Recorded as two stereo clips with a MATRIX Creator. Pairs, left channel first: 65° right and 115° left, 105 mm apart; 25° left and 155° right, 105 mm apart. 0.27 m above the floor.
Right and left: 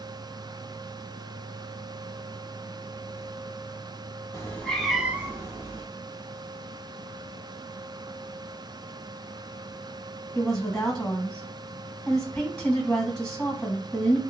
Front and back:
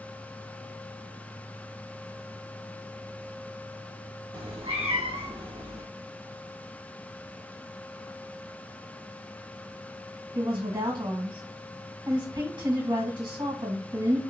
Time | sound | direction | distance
4.3 | a cat meowing | 125° right | 0.6 m
10.3 | a woman speaking | 145° right | 1.6 m